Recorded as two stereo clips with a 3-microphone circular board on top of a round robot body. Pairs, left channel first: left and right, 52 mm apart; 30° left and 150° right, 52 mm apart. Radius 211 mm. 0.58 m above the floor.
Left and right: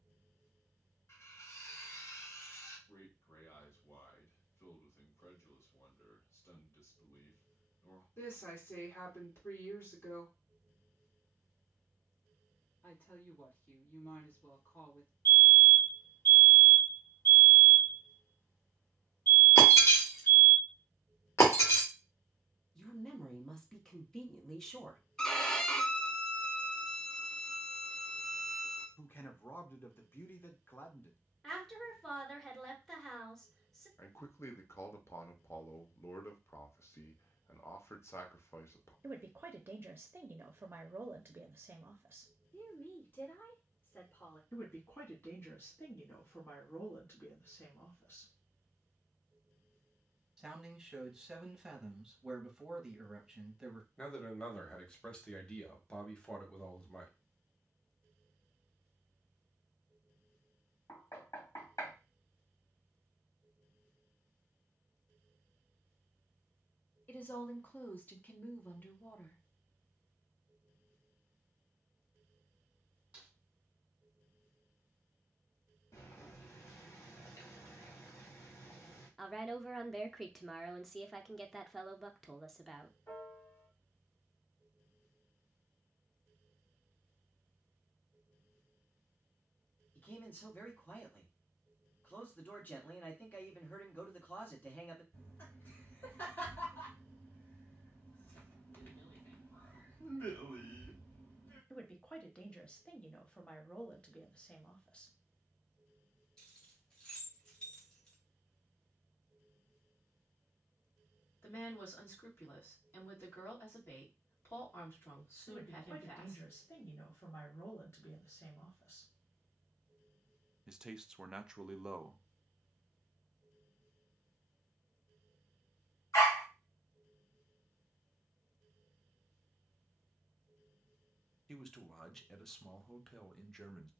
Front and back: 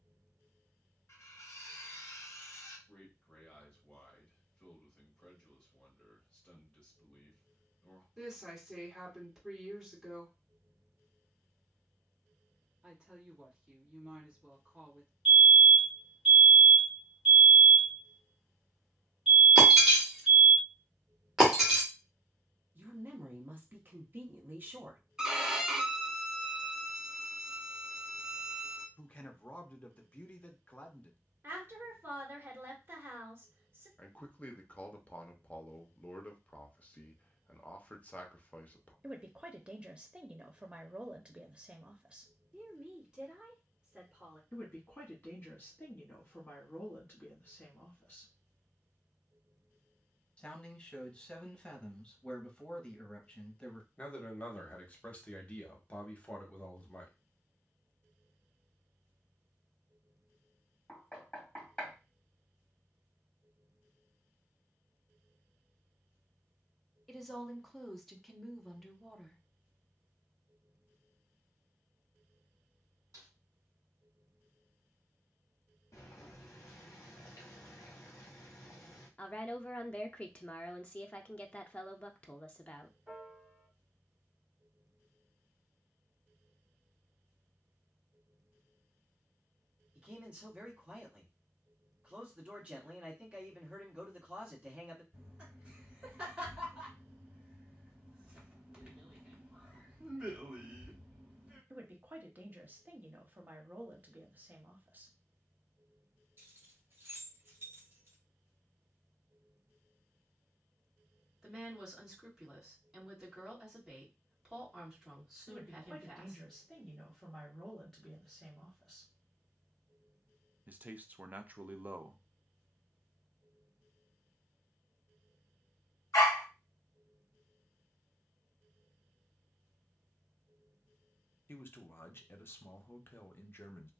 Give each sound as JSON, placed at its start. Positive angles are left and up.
{"t": 1.1, "sound": "cutlery clinking", "azimuth_deg": 60, "distance_m": 0.7}
{"t": 2.9, "sound": "a man speaking", "azimuth_deg": 100, "distance_m": 1.6}
{"t": 8.2, "sound": "a woman speaking", "azimuth_deg": 125, "distance_m": 2.0}
{"t": 12.8, "sound": "a woman speaking", "azimuth_deg": 135, "distance_m": 1.6}
{"t": 15.2, "sound": "a fire alarm", "azimuth_deg": 125, "distance_m": 2.5}
{"t": 19.6, "sound": "breaking glass", "azimuth_deg": 125, "distance_m": 0.9}
{"t": 22.8, "sound": "a woman speaking", "azimuth_deg": 165, "distance_m": 1.0}
{"t": 25.2, "sound": "a violin", "azimuth_deg": 150, "distance_m": 0.8}
{"t": 29.0, "sound": "a man speaking", "azimuth_deg": 80, "distance_m": 0.8}
{"t": 31.4, "sound": "a woman speaking", "azimuth_deg": 175, "distance_m": 1.4}
{"t": 34.0, "sound": "a man speaking", "azimuth_deg": 85, "distance_m": 0.8}
{"t": 39.0, "sound": "a woman speaking", "azimuth_deg": -90, "distance_m": 0.7}
{"t": 42.5, "sound": "a woman speaking", "azimuth_deg": 135, "distance_m": 1.7}
{"t": 44.5, "sound": "a woman speaking", "azimuth_deg": 80, "distance_m": 1.5}
{"t": 50.4, "sound": "a man speaking", "azimuth_deg": -15, "distance_m": 1.2}
{"t": 54.0, "sound": "a man speaking", "azimuth_deg": 40, "distance_m": 1.1}
{"t": 60.9, "sound": "knocking", "azimuth_deg": 100, "distance_m": 2.0}
{"t": 67.1, "sound": "a woman speaking", "azimuth_deg": 115, "distance_m": 0.9}
{"t": 73.1, "sound": "a snare drum", "azimuth_deg": -160, "distance_m": 1.1}
{"t": 75.9, "sound": "boiling", "azimuth_deg": 65, "distance_m": 0.7}
{"t": 79.2, "sound": "a woman speaking", "azimuth_deg": 5, "distance_m": 0.6}
{"t": 83.1, "sound": "a piano", "azimuth_deg": 140, "distance_m": 1.7}
{"t": 90.0, "sound": "a man speaking", "azimuth_deg": 145, "distance_m": 1.4}
{"t": 95.1, "sound": "laughter", "azimuth_deg": 140, "distance_m": 2.5}
{"t": 101.7, "sound": "a woman speaking", "azimuth_deg": 160, "distance_m": 0.9}
{"t": 106.4, "sound": "keys jangling", "azimuth_deg": 165, "distance_m": 1.4}
{"t": 111.4, "sound": "a woman speaking", "azimuth_deg": 130, "distance_m": 1.8}
{"t": 115.5, "sound": "a woman speaking", "azimuth_deg": 115, "distance_m": 1.4}
{"t": 120.7, "sound": "a man speaking", "azimuth_deg": -155, "distance_m": 0.6}
{"t": 126.1, "sound": "a dog barking", "azimuth_deg": 60, "distance_m": 0.5}
{"t": 131.5, "sound": "a man speaking", "azimuth_deg": 10, "distance_m": 0.8}